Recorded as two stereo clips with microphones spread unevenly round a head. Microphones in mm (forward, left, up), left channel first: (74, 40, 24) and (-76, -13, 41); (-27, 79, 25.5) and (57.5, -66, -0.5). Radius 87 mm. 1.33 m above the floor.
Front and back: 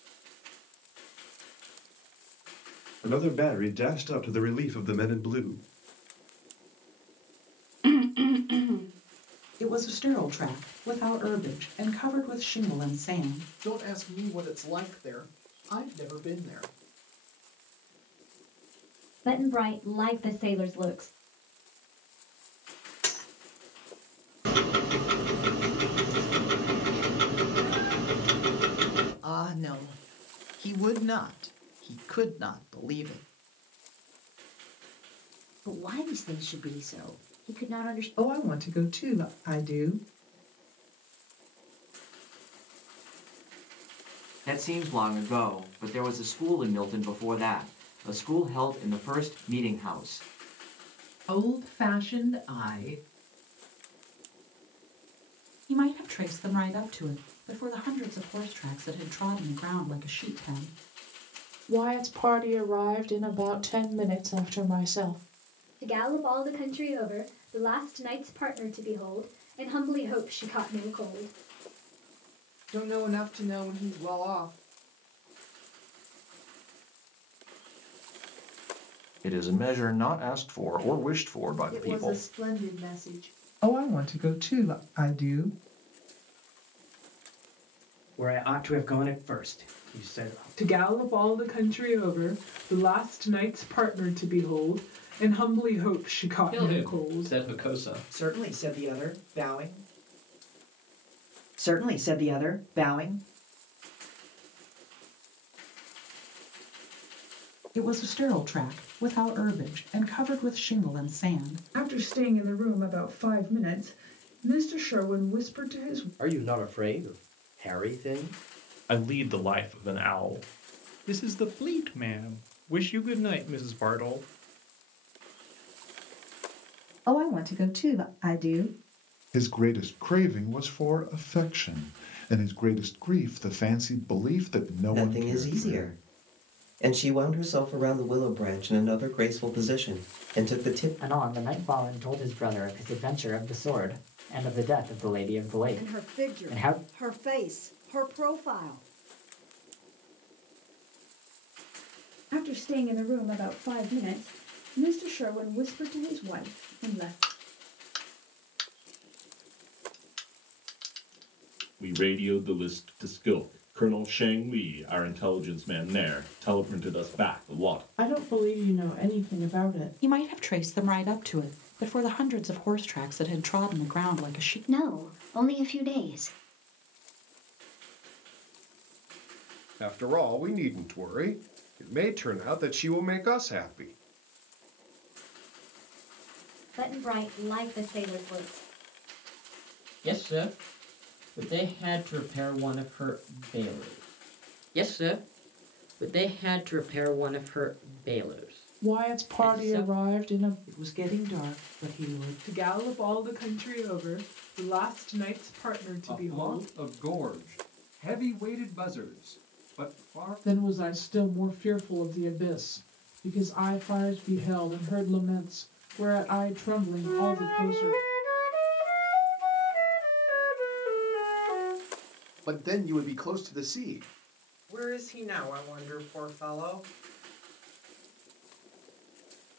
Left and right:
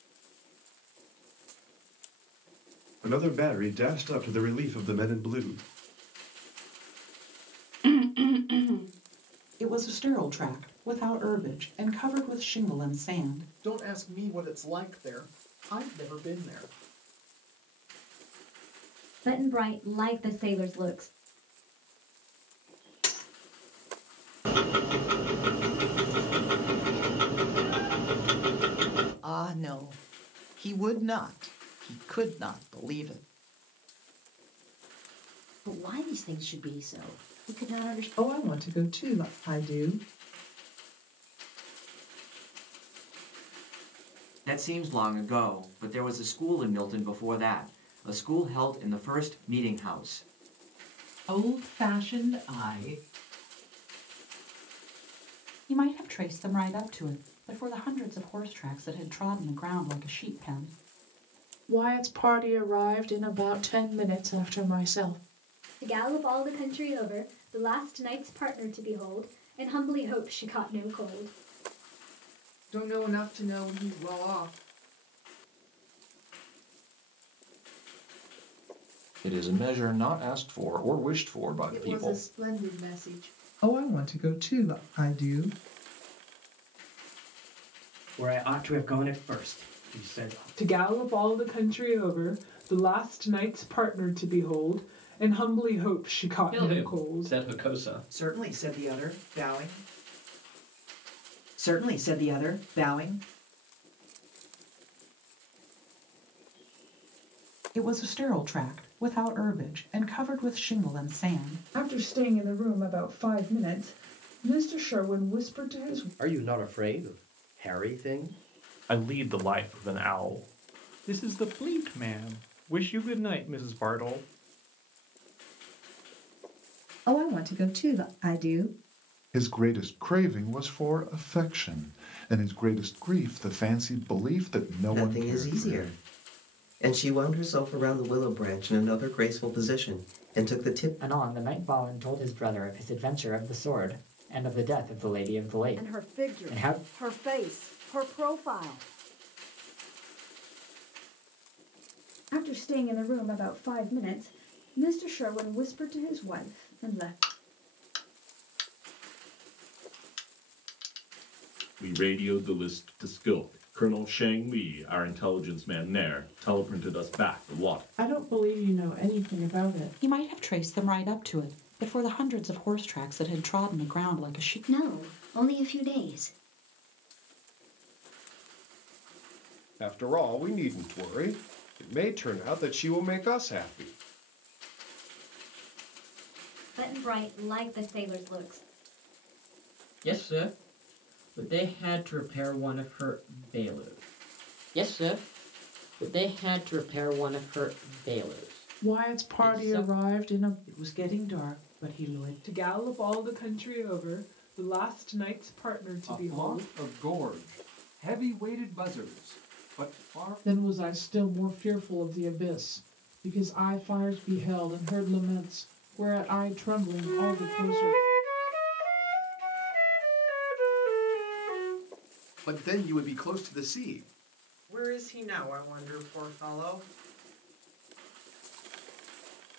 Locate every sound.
3.0 s a man speaking: 40° right, 1.6 m; by 5.6 s 50° left, 0.6 m
7.8 s throat clearing: 100° right, 0.5 m
9.6 s a woman speaking: 5° right, 1.3 m
13.6 s a woman speaking: 5° right, 1.8 m
19.2 s a woman speaking: 25° right, 1.1 m
23.0 s a dropped coin: 100° left, 1.1 m
24.4 s ticking: 135° right, 0.7 m
29.2 s a woman speaking: 30° left, 0.6 m
35.6 s a man speaking: straight ahead, 1.8 m
38.2 s a woman speaking: 55° left, 0.9 m
44.5 s a man speaking: 65° right, 1.4 m
51.3 s a woman speaking: 5° right, 1.9 m
55.7 s a woman speaking: 155° right, 1.0 m
61.7 s a woman speaking: 95° right, 0.7 m
65.8 s a woman speaking: 105° right, 0.7 m
72.7 s a woman speaking: 145° left, 0.7 m
79.2 s a man speaking: 40° right, 0.6 m
81.7 s a woman speaking: 45° right, 1.2 m
83.6 s a woman speaking: 100° left, 1.3 m
88.2 s a man speaking: 15° right, 1.4 m
90.6 s a woman speaking: 55° left, 0.8 m
96.5 s a man speaking: 15° right, 1.3 m
98.1 s a man speaking: 35° right, 1.5 m
101.6 s a man speaking: 115° left, 0.8 m
107.8 s a woman speaking: 25° left, 1.2 m
111.7 s a woman speaking: 135° right, 0.8 m
116.2 s a man speaking: 110° right, 0.6 m
118.9 s a man speaking: 10° left, 0.7 m
121.1 s a man speaking: 35° left, 0.5 m
127.1 s a woman speaking: 85° right, 1.1 m
129.3 s a man speaking: 20° left, 0.6 m
134.9 s a man speaking: 150° left, 1.0 m
141.0 s a man speaking: 60° right, 1.6 m
145.8 s a woman speaking: 130° right, 0.5 m
152.3 s a woman speaking: 160° left, 0.6 m
157.2 s a crack: 105° left, 0.8 m
161.8 s a man speaking: 150° left, 1.0 m
168.0 s a woman speaking: 40° right, 0.8 m
170.0 s a woman speaking: 60° left, 0.6 m
174.7 s a woman speaking: 105° left, 0.9 m
179.8 s a man speaking: 170° left, 0.5 m
186.8 s a woman speaking: 60° right, 1.3 m
190.0 s a man speaking: 130° left, 1.0 m
194.8 s a man speaking: 125° right, 0.6 m
198.8 s a woman speaking: 145° left, 0.7 m
200.7 s a woman speaking: 160° left, 0.8 m
202.4 s a woman speaking: 60° left, 0.7 m
206.1 s a man speaking: straight ahead, 1.9 m
210.4 s a woman speaking: 10° right, 0.9 m
217.0 s a flute: 50° right, 0.8 m
222.5 s a man speaking: 130° left, 0.7 m
224.7 s a woman speaking: 55° right, 1.5 m